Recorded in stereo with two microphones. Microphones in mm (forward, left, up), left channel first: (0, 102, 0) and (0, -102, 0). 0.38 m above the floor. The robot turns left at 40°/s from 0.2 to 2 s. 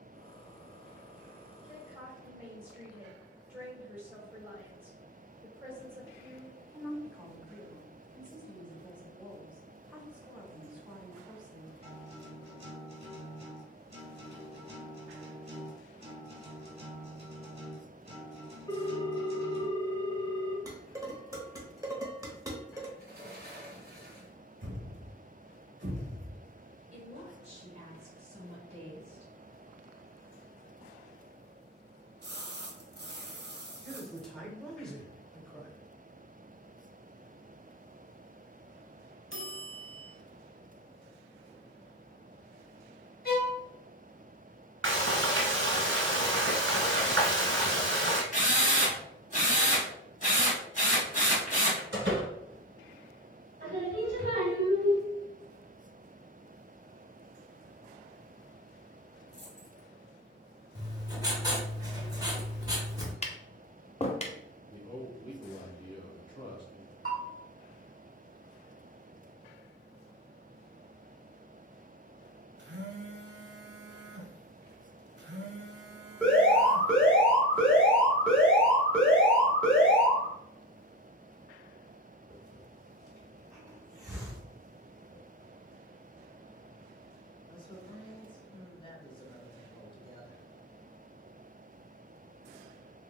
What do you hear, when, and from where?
1.6 s a woman speaking: 5° right (ahead or behind), 1.4 m; by 6.5 s 10° right (ahead or behind), 1.4 m
6.6 s a woman speaking: 5° right (ahead or behind), 1.7 m
11.8 s a guitar: 30° right (ahead or behind), 1.9 m
18.7 s a ringtone: 20° left (ahead or behind), 0.5 m
20.7 s dishes clattering: 15° right (ahead or behind), 0.8 m
23.0 s a sliding door: 50° right (ahead or behind), 0.9 m
24.6 s a thud: 65° right (ahead or behind), 1.1 m
26.9 s a woman speaking: 30° right (ahead or behind), 1.8 m
32.2 s a splash: 60° right (ahead or behind), 0.7 m
33.8 s a man speaking: 5° left (ahead or behind), 0.9 m
39.3 s a bell: 80° right, 0.8 m
43.2 s a violin: 50° left (ahead or behind), 0.6 m
44.8 s frying: 85° right, 1.1 m
48.3 s a drill: 40° left (ahead or behind), 1.8 m
51.9 s a door slam: 60° right (ahead or behind), 1.9 m
53.6 s singing: 45° right (ahead or behind), 1.6 m
59.3 s a dropped coin: 60° left (ahead or behind), 1.1 m
60.8 s writing: 20° right (ahead or behind), 1.0 m
63.2 s tapping: 35° left (ahead or behind), 0.5 m
64.7 s a man speaking: 25° left (ahead or behind), 1.1 m
67.0 s a bell: 50° left (ahead or behind), 1.3 m
72.6 s a phone buzzing: 65° right (ahead or behind), 0.6 m
76.2 s an alarm: 5° left (ahead or behind), 1.2 m
82.3 s a hiss: 15° right (ahead or behind), 1.4 m
87.5 s a man speaking: 25° left (ahead or behind), 0.8 m